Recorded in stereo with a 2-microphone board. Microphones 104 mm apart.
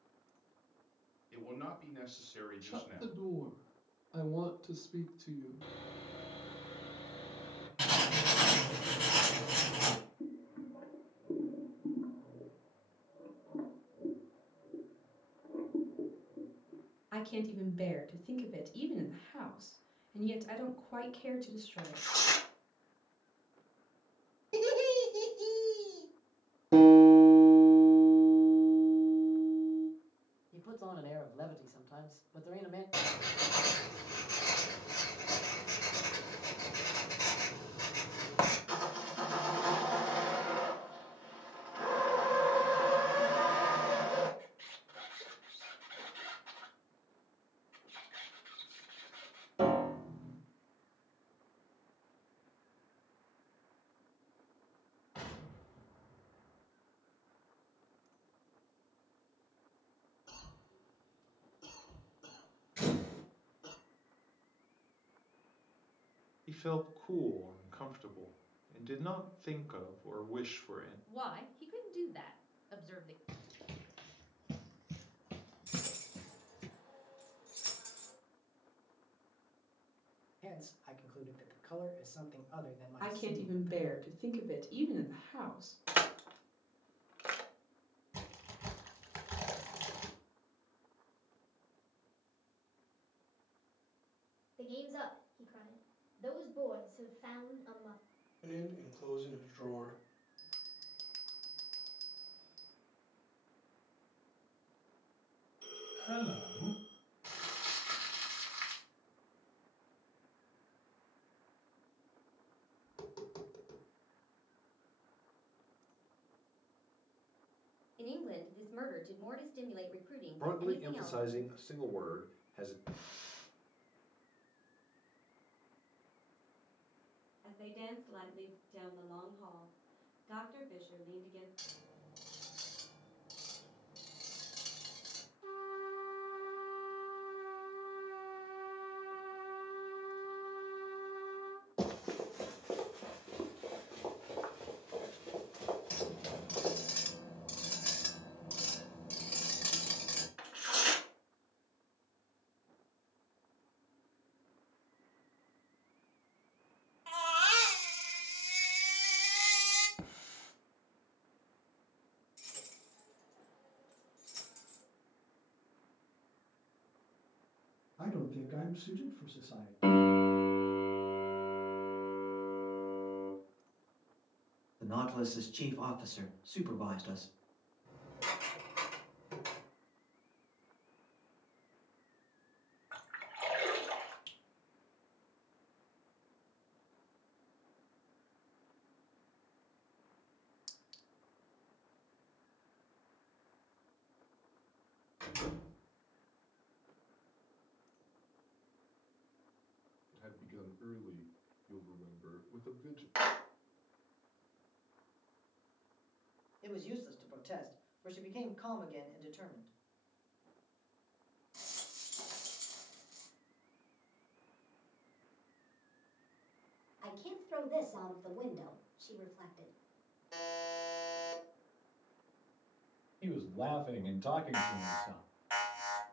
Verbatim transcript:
It will not be necessary just now. Shut the door. I want to speak to you. I can't even bear to think of it, even in the house, and yet I don't quite care to destroy it. He puts on an air of levity sometimes, but there ain't a man... He felt cool and comfortable, and did not think of or wish for it. Why? He couldn't do that. Observe the... Hence, I concluded that the color is something other than my... I can't even bear to think of it, even in the house. The game's up, he cried. Those boys have found a mother. In and closing his drawer. Hello. In England, this murder did more to stimulate recruiting than anything else. Broadly emphasizing a single word has... As they danced lightly down the long hall, Doctor Fisher leaned against... I don't think I'm suited for society. The Nautilus's chief officer supervised us. Had begun early, you'll remember, with a vigil. It was useless to protest, for she became calm again and determined. I can't throw this out of the window, she reflected. He was laughing and talking to himself.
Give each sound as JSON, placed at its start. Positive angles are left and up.
{"t": 1.3, "sound": "a man speaking", "side_deg": -5, "distance_m": 1.2}
{"t": 2.6, "sound": "a woman speaking", "side_deg": -35, "distance_m": 1.9}
{"t": 5.6, "sound": "sawing", "side_deg": 75, "distance_m": 0.7}
{"t": 7.8, "sound": "writing", "side_deg": -5, "distance_m": 2.5}
{"t": 10.2, "sound": "boiling", "side_deg": 25, "distance_m": 0.8}
{"t": 17.1, "sound": "a woman speaking", "side_deg": 5, "distance_m": 1.2}
{"t": 21.8, "sound": "tearing paper", "side_deg": 35, "distance_m": 0.5}
{"t": 24.5, "sound": "laughter", "side_deg": -40, "distance_m": 1.4}
{"t": 26.7, "sound": "a guitar", "side_deg": -35, "distance_m": 2.5}
{"t": 30.5, "sound": "a man speaking", "side_deg": 25, "distance_m": 0.9}
{"t": 32.9, "sound": "writing", "side_deg": 35, "distance_m": 0.8}
{"t": 38.7, "sound": "sawing", "side_deg": -15, "distance_m": 1.7}
{"t": 44.4, "sound": "a squeak", "side_deg": -25, "distance_m": 0.7}
{"t": 49.6, "sound": "a piano", "side_deg": -75, "distance_m": 0.8}
{"t": 55.1, "sound": "an explosion", "side_deg": 5, "distance_m": 2.5}
{"t": 60.3, "sound": "a cough", "side_deg": 45, "distance_m": 1.0}
{"t": 62.8, "sound": "a camera shutter", "side_deg": 10, "distance_m": 1.9}
{"t": 66.5, "sound": "a man speaking", "side_deg": -5, "distance_m": 0.8}
{"t": 71.1, "sound": "a woman speaking", "side_deg": 5, "distance_m": 0.8}
{"t": 73.3, "sound": "running footsteps", "side_deg": -40, "distance_m": 1.0}
{"t": 75.7, "sound": "keys jangling", "side_deg": -20, "distance_m": 2.0}
{"t": 80.4, "sound": "a man speaking", "side_deg": 10, "distance_m": 1.0}
{"t": 83.0, "sound": "a woman speaking", "side_deg": -35, "distance_m": 0.8}
{"t": 85.9, "sound": "crushing", "side_deg": -20, "distance_m": 0.6}
{"t": 88.1, "sound": "a crack", "side_deg": -30, "distance_m": 1.2}
{"t": 94.6, "sound": "a woman speaking", "side_deg": -5, "distance_m": 2.0}
{"t": 98.4, "sound": "a drawer", "side_deg": 0, "distance_m": 1.1}
{"t": 100.4, "sound": "a bell", "side_deg": -30, "distance_m": 0.5}
{"t": 105.6, "sound": "a man speaking", "side_deg": 15, "distance_m": 1.7}
{"t": 107.2, "sound": "crumpling", "side_deg": -25, "distance_m": 1.1}
{"t": 112.9, "sound": "tapping", "side_deg": 45, "distance_m": 1.2}
{"t": 118.0, "sound": "a woman speaking", "side_deg": -15, "distance_m": 2.0}
{"t": 120.4, "sound": "a man speaking", "side_deg": 10, "distance_m": 0.8}
{"t": 122.9, "sound": "a hiss", "side_deg": -20, "distance_m": 2.5}
{"t": 127.4, "sound": "a woman speaking", "side_deg": -15, "distance_m": 1.3}
{"t": 131.6, "sound": "a clink", "side_deg": 5, "distance_m": 1.4}
{"t": 135.4, "sound": "a trumpet", "side_deg": -55, "distance_m": 0.7}
{"t": 141.8, "sound": "running footsteps", "side_deg": 5, "distance_m": 0.7}
{"t": 145.9, "sound": "a clink", "side_deg": 20, "distance_m": 0.8}
{"t": 150.4, "sound": "tearing paper", "side_deg": -10, "distance_m": 1.3}
{"t": 157.1, "sound": "a baby crying", "side_deg": -85, "distance_m": 0.8}
{"t": 160.0, "sound": "a hiss", "side_deg": 20, "distance_m": 0.8}
{"t": 162.4, "sound": "keys jangling", "side_deg": -5, "distance_m": 2.0}
{"t": 168.0, "sound": "a man speaking", "side_deg": -30, "distance_m": 2.5}
{"t": 169.8, "sound": "a piano", "side_deg": 40, "distance_m": 0.8}
{"t": 174.8, "sound": "a man speaking", "side_deg": -15, "distance_m": 2.0}
{"t": 177.8, "sound": "dishes clattering", "side_deg": -30, "distance_m": 1.5}
{"t": 182.9, "sound": "a splash", "side_deg": -25, "distance_m": 0.9}
{"t": 184.3, "sound": "a finger snap", "side_deg": -40, "distance_m": 1.6}
{"t": 190.7, "sound": "a clink", "side_deg": 0, "distance_m": 0.8}
{"t": 195.2, "sound": "a door slam", "side_deg": -20, "distance_m": 2.0}
{"t": 200.1, "sound": "a man speaking", "side_deg": -15, "distance_m": 2.5}
{"t": 203.2, "sound": "a clap", "side_deg": -15, "distance_m": 1.5}
{"t": 206.6, "sound": "a man speaking", "side_deg": -10, "distance_m": 1.6}
{"t": 211.5, "sound": "a rattle", "side_deg": -35, "distance_m": 2.0}
{"t": 217.0, "sound": "a woman speaking", "side_deg": -30, "distance_m": 1.7}
{"t": 220.3, "sound": "a buzzer", "side_deg": 5, "distance_m": 1.2}
{"t": 223.2, "sound": "a man speaking", "side_deg": -20, "distance_m": 2.0}
{"t": 224.5, "sound": "an alarm", "side_deg": -20, "distance_m": 2.5}